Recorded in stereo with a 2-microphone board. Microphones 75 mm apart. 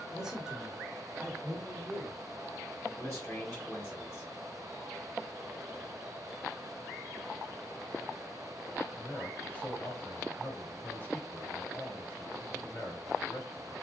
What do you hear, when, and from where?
0.1 s a man speaking: 10° right (ahead or behind), 1.7 m
3.0 s a man speaking: 10° left (ahead or behind), 1.5 m
9.0 s a man speaking: 25° left (ahead or behind), 2.5 m